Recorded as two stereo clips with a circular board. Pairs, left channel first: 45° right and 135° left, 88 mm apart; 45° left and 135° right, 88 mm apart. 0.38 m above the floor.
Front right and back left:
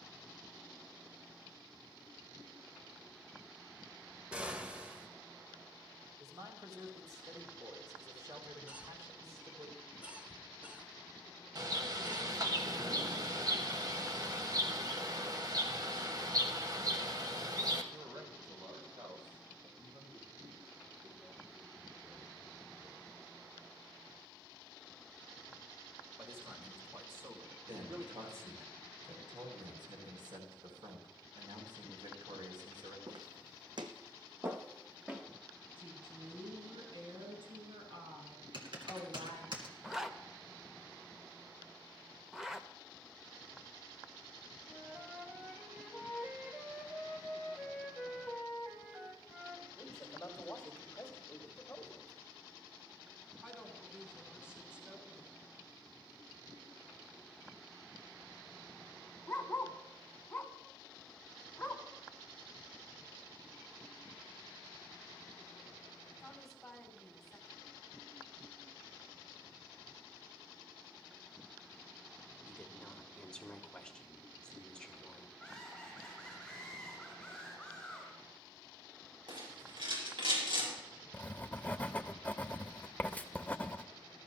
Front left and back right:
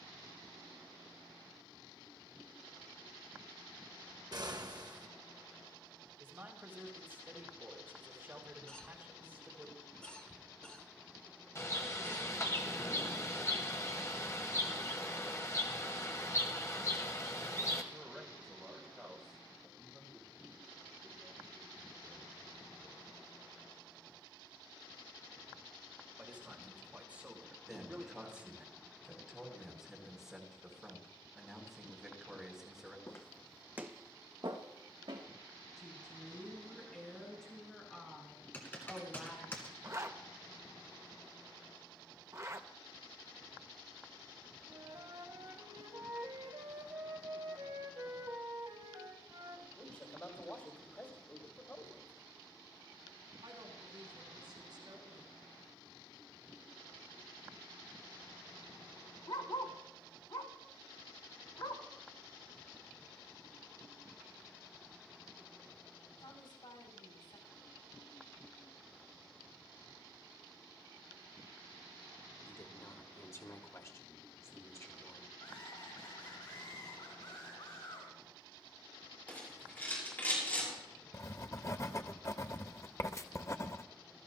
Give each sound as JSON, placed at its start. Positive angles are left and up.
{"t": 4.3, "sound": "an explosion", "azimuth_deg": -150, "distance_m": 0.7}
{"t": 6.2, "sound": "a man speaking", "azimuth_deg": 165, "distance_m": 2.5}
{"t": 8.7, "sound": "a cough", "azimuth_deg": 95, "distance_m": 0.8}
{"t": 11.6, "sound": "a bird", "azimuth_deg": 100, "distance_m": 1.0}
{"t": 17.9, "sound": "a man speaking", "azimuth_deg": 135, "distance_m": 1.9}
{"t": 19.8, "sound": "a man speaking", "azimuth_deg": 150, "distance_m": 2.0}
{"t": 26.2, "sound": "a man speaking", "azimuth_deg": 165, "distance_m": 1.7}
{"t": 27.6, "sound": "a man speaking", "azimuth_deg": 140, "distance_m": 3.0}
{"t": 33.1, "sound": "footsteps", "azimuth_deg": 100, "distance_m": 1.2}
{"t": 35.8, "sound": "a woman speaking", "azimuth_deg": 130, "distance_m": 5.5}
{"t": 38.5, "sound": "typing on a keyboard", "azimuth_deg": 115, "distance_m": 2.0}
{"t": 39.8, "sound": "a zipper", "azimuth_deg": -140, "distance_m": 0.7}
{"t": 44.7, "sound": "a flute", "azimuth_deg": -145, "distance_m": 1.6}
{"t": 49.8, "sound": "a man speaking", "azimuth_deg": 5, "distance_m": 1.5}
{"t": 53.4, "sound": "a woman speaking", "azimuth_deg": -150, "distance_m": 4.0}
{"t": 59.3, "sound": "a dog barking", "azimuth_deg": 20, "distance_m": 1.1}
{"t": 66.2, "sound": "a woman speaking", "azimuth_deg": 40, "distance_m": 3.5}
{"t": 72.5, "sound": "a woman speaking", "azimuth_deg": 25, "distance_m": 1.1}
{"t": 75.4, "sound": "laughter", "azimuth_deg": 35, "distance_m": 3.5}
{"t": 79.3, "sound": "a rattle", "azimuth_deg": 115, "distance_m": 6.0}
{"t": 81.1, "sound": "writing", "azimuth_deg": 20, "distance_m": 0.5}